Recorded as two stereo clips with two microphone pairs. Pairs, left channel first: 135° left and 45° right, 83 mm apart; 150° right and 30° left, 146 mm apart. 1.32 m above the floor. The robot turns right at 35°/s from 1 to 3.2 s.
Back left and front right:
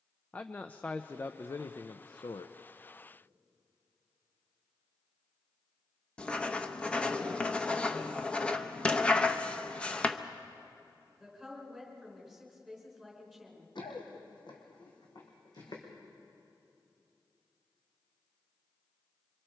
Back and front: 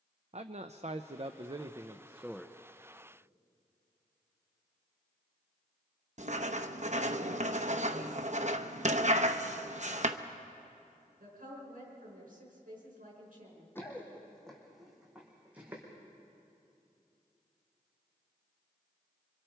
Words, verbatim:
I've not sized it up as anything of the sort. The color went from their six faces like enchantment.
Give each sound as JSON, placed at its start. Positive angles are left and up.
{"t": 0.3, "sound": "a man speaking", "azimuth_deg": 65, "distance_m": 0.6}
{"t": 6.2, "sound": "writing", "azimuth_deg": 60, "distance_m": 0.9}
{"t": 11.2, "sound": "a woman speaking", "azimuth_deg": 50, "distance_m": 5.0}
{"t": 13.8, "sound": "running footsteps", "azimuth_deg": 135, "distance_m": 3.5}